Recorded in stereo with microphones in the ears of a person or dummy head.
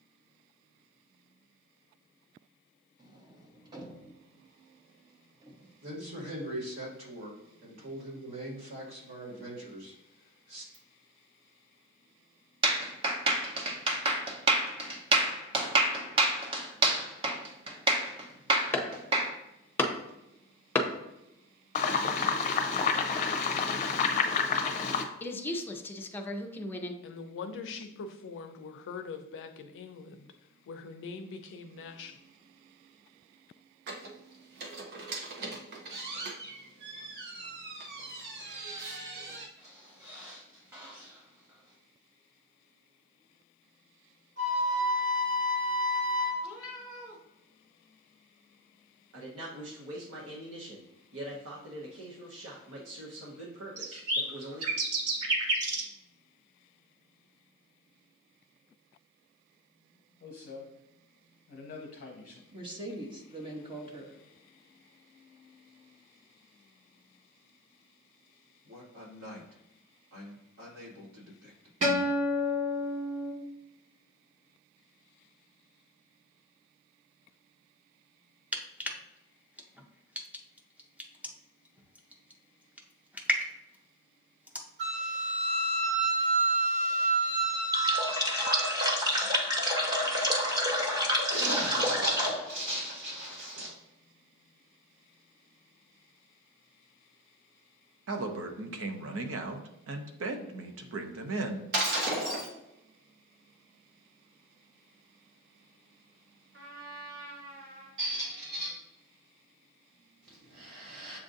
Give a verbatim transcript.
Then Sir Henry set to work and told him the main facts of our adventures. It is useless to discover who can win it. And the wonders she performed were heard of back in England, where her name became national. I did not wish to waste my ammunition, yet I thought that an occasional shot might serve some good purpose, if it was only... Oh, sir, and another tiny ship. Mercedes, the men called her. What a night. I'm unable to depict it. Halliburton came running out and begged me to bring them in.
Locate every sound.
3.0 s a sliding door: 25° right (ahead or behind), 0.7 m
5.8 s a man speaking: 75° right (ahead or behind), 2 m
10.7 s a ringtone: 70° right (ahead or behind), 2.5 m
12.6 s a clap: 30° right (ahead or behind), 0.8 m
18.7 s chopping: 15° left (ahead or behind), 0.7 m
21.8 s boiling: 45° left (ahead or behind), 0.6 m
25.2 s a woman speaking: 15° left (ahead or behind), 0.6 m
27.0 s a woman speaking: 65° left (ahead or behind), 0.5 m
33.9 s a squeak: 60° right (ahead or behind), 0.7 m
39.6 s a squeak: 20° right (ahead or behind), 1.2 m
44.4 s a flute: 60° right (ahead or behind), 2 m
46.4 s a cat meowing: 5° right (ahead or behind), 1.2 m
49.1 s a man speaking: 80° right, 1.0 m
53.8 s a bird: 85° right, 0.8 m
60.2 s a man speaking: 50° left (ahead or behind), 1.0 m
62.5 s a woman speaking: 25° right (ahead or behind), 0.7 m
68.6 s a man speaking: 75° right (ahead or behind), 2 m
71.8 s a guitar: 45° right (ahead or behind), 2.5 m
78.5 s crushing: 5° right (ahead or behind), 0.6 m
84.8 s a flute: 70° right (ahead or behind), 2.5 m
87.7 s a running tap: 20° right (ahead or behind), 1.1 m
91.3 s a zipper: 75° right (ahead or behind), 2.5 m
98.1 s a man speaking: 70° right (ahead or behind), 0.7 m
101.7 s breaking glass: 55° right (ahead or behind), 1.0 m
106.5 s a trumpet: 80° right, 2 m
108.0 s a squeak: 65° right (ahead or behind), 1.9 m
110.2 s breathing: 85° right, 1.8 m